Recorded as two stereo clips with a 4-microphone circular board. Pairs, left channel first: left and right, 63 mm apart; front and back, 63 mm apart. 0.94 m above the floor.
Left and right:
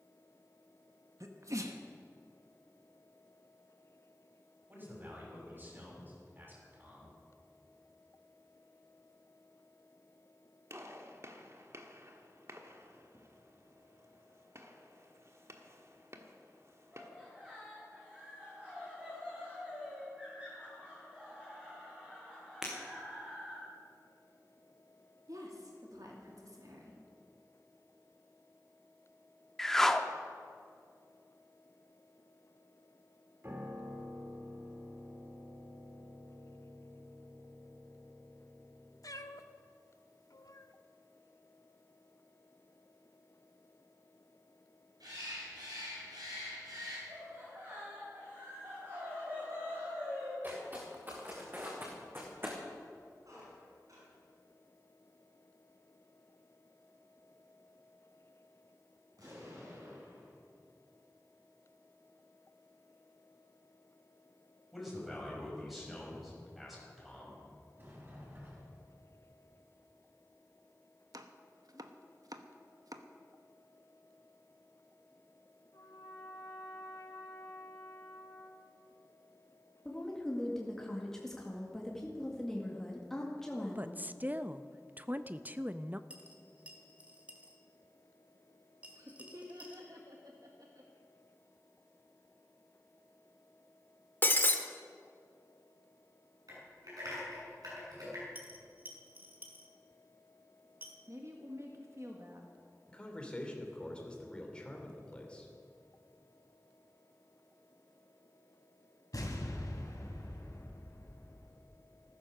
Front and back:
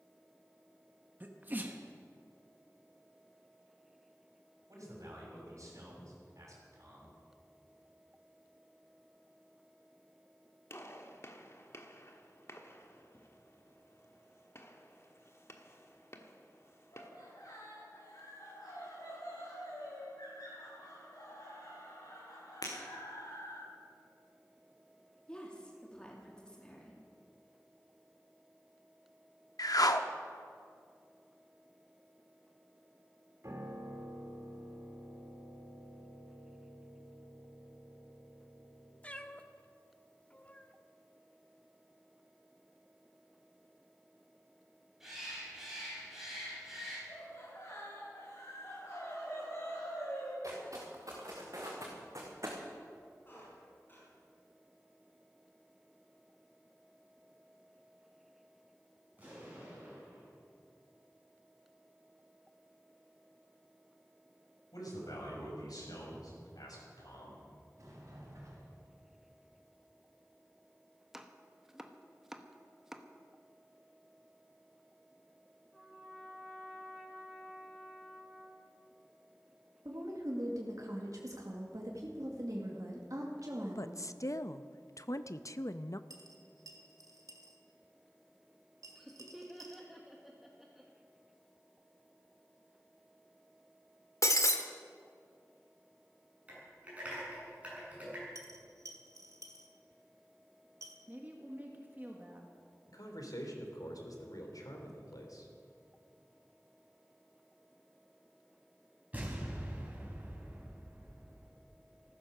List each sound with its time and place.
1.2 s a sneeze: 120° right, 1.0 m
4.7 s a man speaking: 145° right, 6.5 m
10.7 s a gunshot: 45° right, 1.4 m
16.9 s laughter: 20° right, 7 m
22.6 s breaking glass: 10° right, 4 m
25.3 s a woman speaking: 75° right, 2 m
29.6 s a whoosh: 10° left, 0.8 m
33.4 s a piano: 140° right, 2.5 m
39.0 s a cat meowing: 70° left, 0.9 m
45.0 s a bird: 95° right, 6.5 m
47.1 s laughter: 45° right, 6 m
50.4 s footsteps: 145° right, 6.5 m
53.2 s a squeak: 55° right, 6.5 m
59.1 s an explosion: 115° right, 6.5 m
64.7 s a man speaking: straight ahead, 6 m
67.8 s a sliding door: 145° right, 4.5 m
71.1 s chopping: 100° right, 0.9 m
75.7 s a trumpet: 85° left, 3.5 m
79.8 s a woman speaking: 175° left, 1.8 m
83.8 s a woman speaking: 30° right, 0.6 m
86.1 s a dropped coin: 160° right, 1.8 m
89.0 s laughter: 95° right, 1.4 m
94.2 s breaking glass: 35° left, 1.2 m
96.5 s typing on a keyboard: 110° right, 7 m
98.3 s a dropped coin: 150° right, 1.8 m
101.1 s a woman speaking: 125° right, 1.6 m
102.9 s a man speaking: 15° left, 3 m
109.1 s an explosion: 115° left, 3 m